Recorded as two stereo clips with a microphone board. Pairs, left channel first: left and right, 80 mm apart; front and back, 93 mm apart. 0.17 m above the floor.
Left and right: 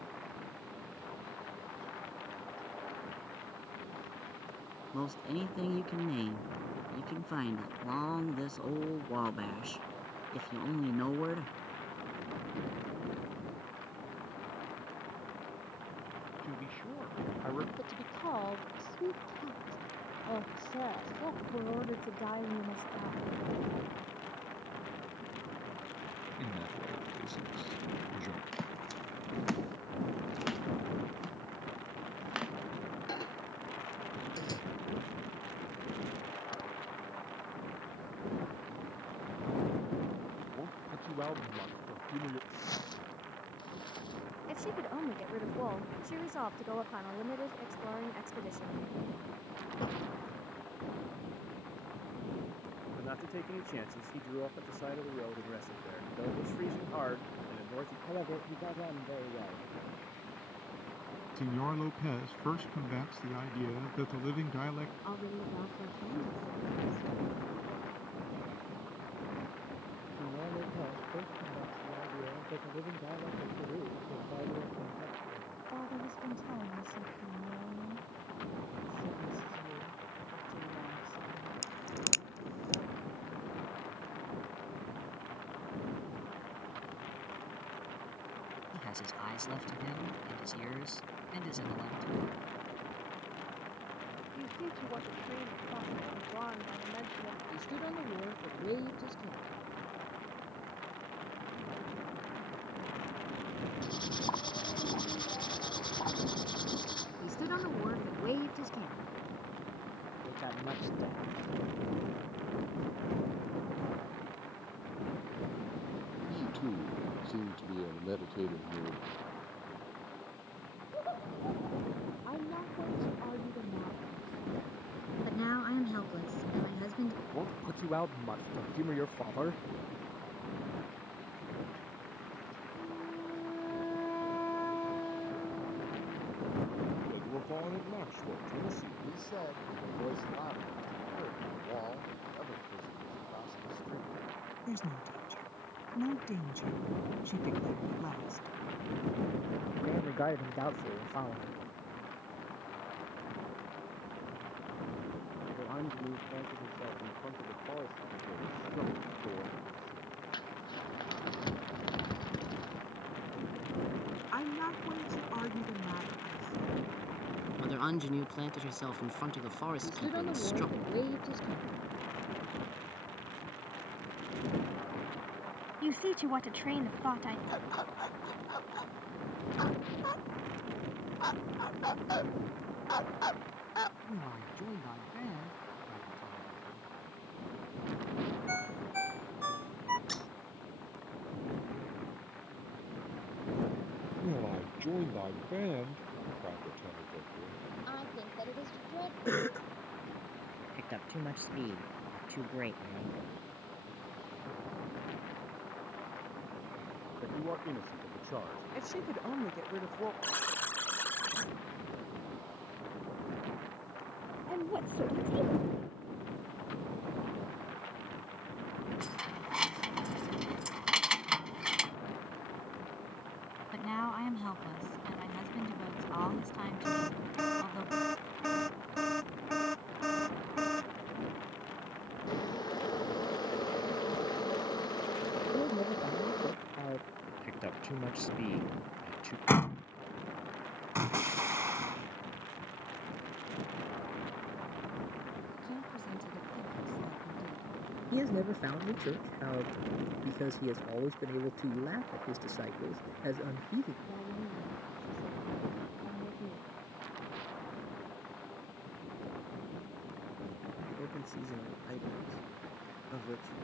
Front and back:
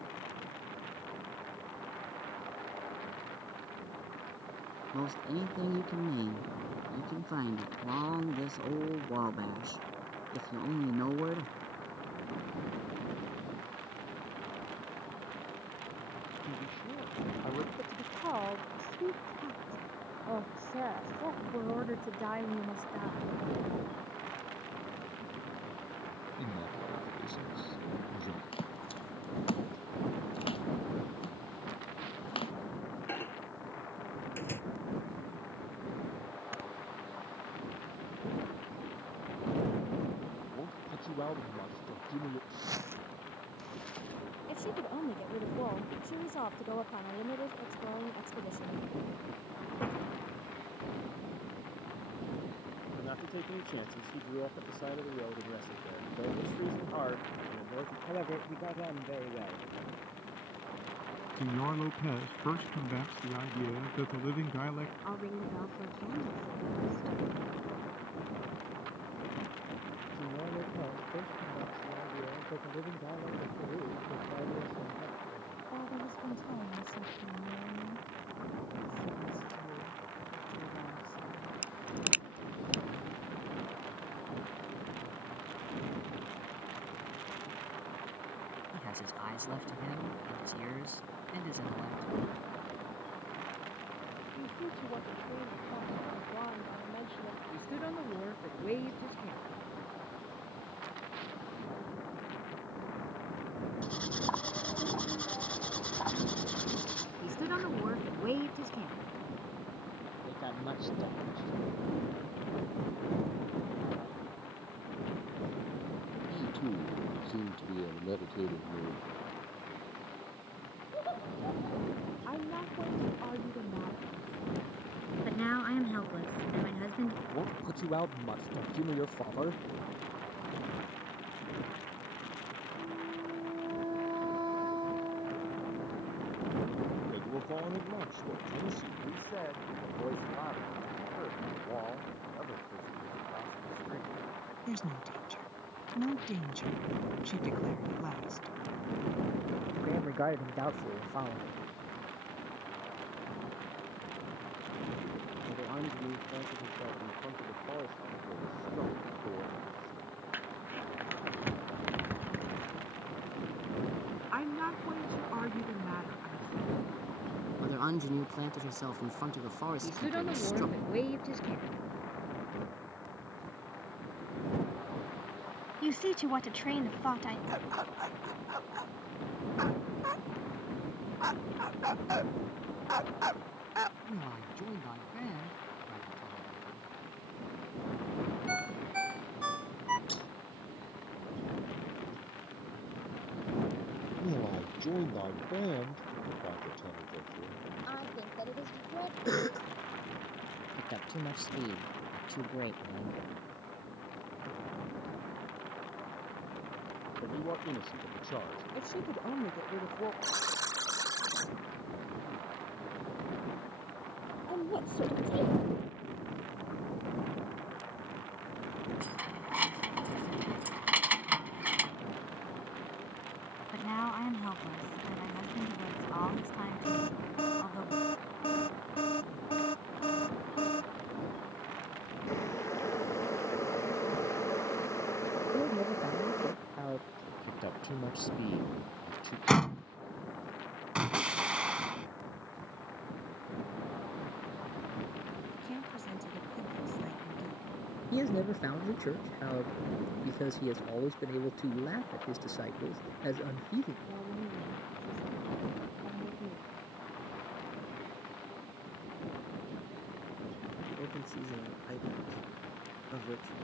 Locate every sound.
4.9 s a man speaking: 175° left
16.4 s a man speaking: 15° left
17.8 s a woman speaking: 115° left
21.4 s a woman speaking: 105° left
26.4 s a man speaking: straight ahead
28.5 s footsteps: 5° left; by 32.5 s 10° right
33.1 s a microwave: 65° left
36.5 s snoring: 115° left
40.4 s a man speaking: 25° right
42.5 s footsteps: 145° left; by 44.2 s 70° left
44.5 s a woman speaking: 10° right
49.8 s a door slam: 70° left
53.0 s a man speaking: 30° left
58.1 s a man speaking: 60° left
61.4 s a man speaking: 30° left
65.0 s a woman speaking: 80° left
70.2 s a man speaking: 30° right
75.7 s a woman speaking: 15° right
81.6 s a crack: 115° left
88.7 s a man speaking: 150° left
94.3 s a woman speaking: 5° left
97.5 s a woman speaking: 70° left
103.8 s cutlery clinking: 75° left
107.2 s a woman speaking: 125° left
110.3 s a man speaking: 40° left
116.3 s a man speaking: 5° left
120.9 s laughter: 40° left
122.2 s a woman speaking: 70° left
125.2 s a woman speaking: 70° left
127.2 s a man speaking: 20° left
132.8 s a flute: 150° left
137.1 s a man speaking: 140° left
139.0 s a man speaking: 70° left
144.7 s a woman speaking: 75° left
149.8 s a man speaking: 130° left
155.5 s a woman speaking: 135° left
160.3 s crumpling: 110° left
164.3 s a woman speaking: 115° left
167.6 s a woman speaking: 175° right
169.8 s a woman speaking: 80° left
175.8 s a woman speaking: 55° right
177.5 s a dog barking: 125° left
184.0 s a man speaking: 55° left
188.5 s a ringtone: 115° right
190.1 s a squeak: 5° left
194.2 s a man speaking: 25° right
197.9 s a woman speaking: 55° left
199.2 s a cough: 35° left
200.6 s a man speaking: 25° right
207.2 s a man speaking: 30° right
208.7 s a woman speaking: straight ahead
210.2 s a buzzer: 145° left
214.5 s a woman speaking: 20° right
219.0 s keys jangling: 150° right
223.7 s a woman speaking: 20° left
226.8 s an alarm: 5° left
232.3 s boiling: 60° left
235.5 s a man speaking: 100° left
237.3 s a man speaking: 15° left
239.5 s a door slam: 75° left
240.9 s an explosion: 110° right
245.5 s a woman speaking: 90° left
248.1 s a man speaking: 45° right
254.1 s a woman speaking: 120° left
260.9 s a man speaking: 50° left